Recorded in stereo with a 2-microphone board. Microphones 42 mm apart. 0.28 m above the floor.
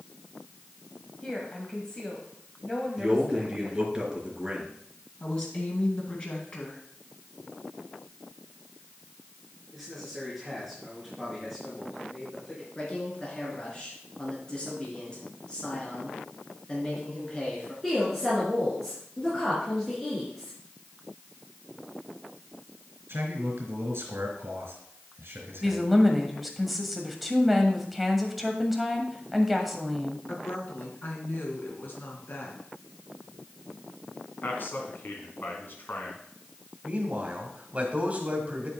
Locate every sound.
1.2 s a woman speaking: 20° left (ahead or behind), 1.7 m
3.0 s a man speaking: 15° right (ahead or behind), 3.5 m
5.2 s a woman speaking: 35° left (ahead or behind), 2 m
9.7 s a man speaking: centre (ahead or behind), 5 m
12.8 s a man speaking: 25° left (ahead or behind), 4.5 m
17.8 s a woman speaking: 5° left (ahead or behind), 4 m
23.1 s a man speaking: 75° right (ahead or behind), 4 m
25.6 s a woman speaking: centre (ahead or behind), 1.6 m
30.3 s a woman speaking: 60° left (ahead or behind), 3.5 m
34.4 s a man speaking: 55° left (ahead or behind), 2 m
36.8 s a man speaking: 35° right (ahead or behind), 2 m